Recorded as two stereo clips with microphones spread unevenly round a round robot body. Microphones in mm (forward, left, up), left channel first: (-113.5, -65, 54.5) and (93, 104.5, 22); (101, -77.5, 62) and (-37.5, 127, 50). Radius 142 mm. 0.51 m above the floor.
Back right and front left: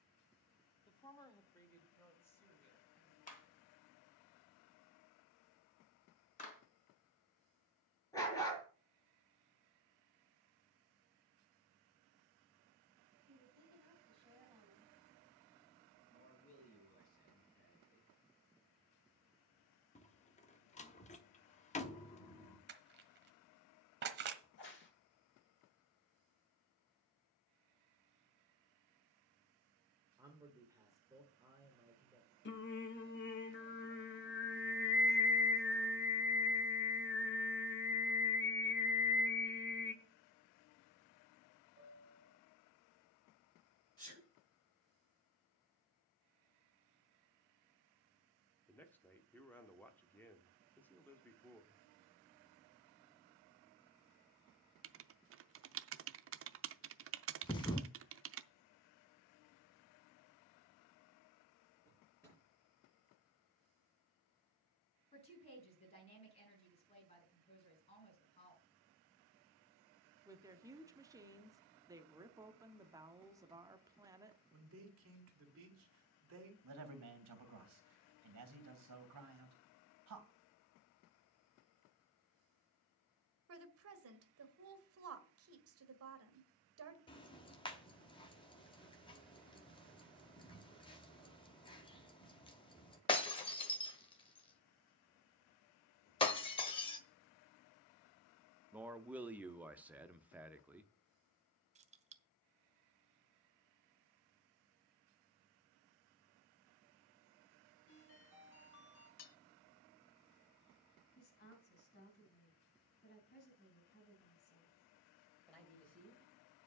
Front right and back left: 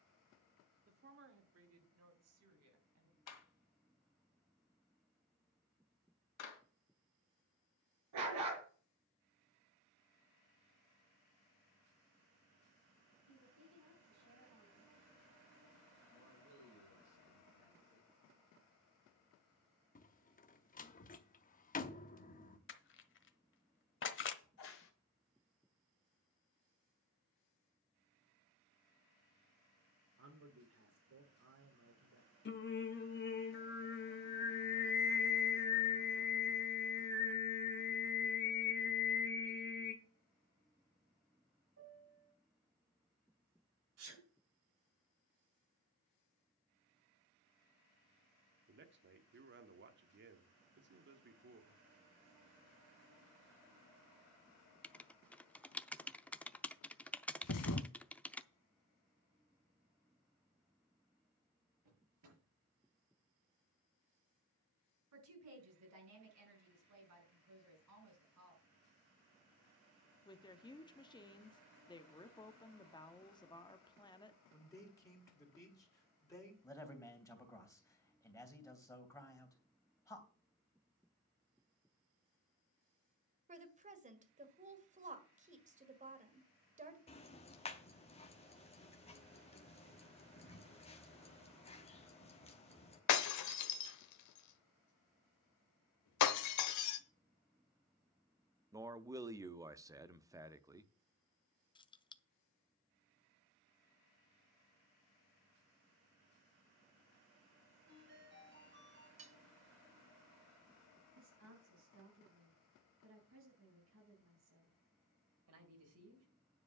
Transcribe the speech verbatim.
The former have raided North Syria. He was big enough to share anything. Nor will you, I said emphatically. Onward we cast, both I and my conductor. The next night we were on the watch again, concealed as before. For two pages, the dynamic energy displayed by the composer is almost appalling. With their huge machines, they rip open the bowels of our planet. When they came to the beach, they... Let every man jump across, and as he does so, cry out, hop! For the present, the whole flock keeps to the bottom, dark... Nor will you, I said emphatically. This answer startled me, but I presently recovered myself. Can I be deceived?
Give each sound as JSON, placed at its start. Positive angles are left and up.
{"t": 0.9, "sound": "a woman speaking", "azimuth_deg": 150, "distance_m": 1.1}
{"t": 3.3, "sound": "a clap", "azimuth_deg": -75, "distance_m": 2.0}
{"t": 8.1, "sound": "a dog barking", "azimuth_deg": 140, "distance_m": 4.0}
{"t": 13.3, "sound": "a woman speaking", "azimuth_deg": 120, "distance_m": 4.5}
{"t": 16.1, "sound": "a man speaking", "azimuth_deg": 160, "distance_m": 7.0}
{"t": 19.9, "sound": "a door slam", "azimuth_deg": -85, "distance_m": 0.9}
{"t": 22.7, "sound": "crushing", "azimuth_deg": -15, "distance_m": 1.1}
{"t": 24.4, "sound": "a crack", "azimuth_deg": -90, "distance_m": 2.0}
{"t": 30.2, "sound": "a man speaking", "azimuth_deg": 115, "distance_m": 1.7}
{"t": 32.5, "sound": "singing", "azimuth_deg": -95, "distance_m": 1.3}
{"t": 41.8, "sound": "a piano", "azimuth_deg": 95, "distance_m": 2.5}
{"t": 44.0, "sound": "a sneeze", "azimuth_deg": 145, "distance_m": 5.0}
{"t": 48.7, "sound": "a man speaking", "azimuth_deg": 130, "distance_m": 1.0}
{"t": 54.8, "sound": "writing", "azimuth_deg": 30, "distance_m": 0.6}
{"t": 57.4, "sound": "a thud", "azimuth_deg": -75, "distance_m": 0.6}
{"t": 61.9, "sound": "a drawer", "azimuth_deg": 140, "distance_m": 6.5}
{"t": 65.1, "sound": "a woman speaking", "azimuth_deg": 150, "distance_m": 4.5}
{"t": 70.2, "sound": "a woman speaking", "azimuth_deg": 0, "distance_m": 0.8}
{"t": 74.5, "sound": "a man speaking", "azimuth_deg": 20, "distance_m": 2.5}
{"t": 76.6, "sound": "a man speaking", "azimuth_deg": 20, "distance_m": 2.5}
{"t": 83.5, "sound": "a woman speaking", "azimuth_deg": 65, "distance_m": 1.8}
{"t": 87.1, "sound": "ticking", "azimuth_deg": -80, "distance_m": 1.4}
{"t": 93.1, "sound": "breaking glass", "azimuth_deg": -65, "distance_m": 1.0}
{"t": 98.7, "sound": "a man speaking", "azimuth_deg": 90, "distance_m": 0.6}
{"t": 101.8, "sound": "keys jangling", "azimuth_deg": 10, "distance_m": 0.7}
{"t": 107.9, "sound": "a ringtone", "azimuth_deg": 175, "distance_m": 4.5}
{"t": 109.2, "sound": "cutlery clinking", "azimuth_deg": -175, "distance_m": 1.1}
{"t": 111.2, "sound": "a woman speaking", "azimuth_deg": 165, "distance_m": 3.5}
{"t": 115.5, "sound": "a man speaking", "azimuth_deg": 130, "distance_m": 3.5}